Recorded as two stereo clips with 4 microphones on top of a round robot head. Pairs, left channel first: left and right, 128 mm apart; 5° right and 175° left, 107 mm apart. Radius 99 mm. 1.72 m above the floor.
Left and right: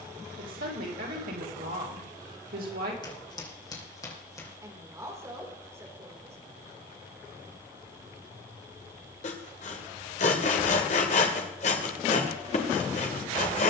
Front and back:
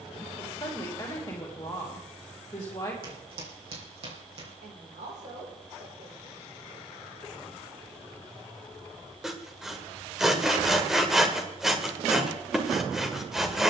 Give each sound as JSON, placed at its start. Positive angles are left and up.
{"t": 0.4, "sound": "a woman speaking", "azimuth_deg": -70, "distance_m": 3.5}
{"t": 3.0, "sound": "footsteps", "azimuth_deg": 145, "distance_m": 5.5}
{"t": 4.6, "sound": "a woman speaking", "azimuth_deg": -155, "distance_m": 5.0}
{"t": 9.2, "sound": "sawing", "azimuth_deg": 90, "distance_m": 1.8}